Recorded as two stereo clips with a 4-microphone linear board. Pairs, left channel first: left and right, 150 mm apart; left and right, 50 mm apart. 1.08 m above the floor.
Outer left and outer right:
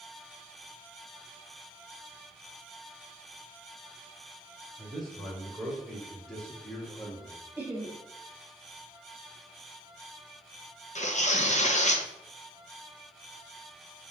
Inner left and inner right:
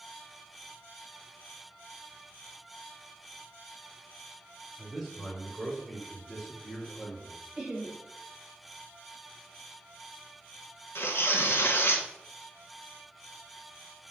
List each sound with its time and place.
4.8 s a man speaking: 5° right (ahead or behind), 3.5 m; by 7.4 s 10° left (ahead or behind), 2.0 m
7.6 s laughter: 15° right (ahead or behind), 2 m
10.9 s tearing paper: 55° left (ahead or behind), 1.1 m